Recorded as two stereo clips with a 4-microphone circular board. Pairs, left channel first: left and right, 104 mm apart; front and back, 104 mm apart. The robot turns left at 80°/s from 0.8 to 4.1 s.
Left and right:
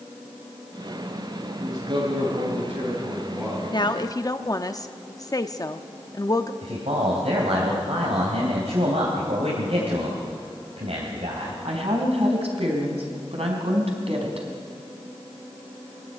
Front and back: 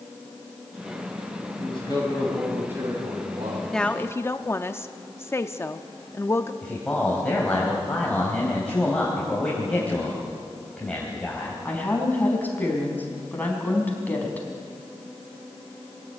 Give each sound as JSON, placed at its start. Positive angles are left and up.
{"t": 1.6, "sound": "a man speaking", "azimuth_deg": -20, "distance_m": 3.5}
{"t": 3.7, "sound": "a woman speaking", "azimuth_deg": 85, "distance_m": 0.8}
{"t": 6.6, "sound": "a man speaking", "azimuth_deg": -80, "distance_m": 3.5}
{"t": 11.7, "sound": "a woman speaking", "azimuth_deg": -75, "distance_m": 4.5}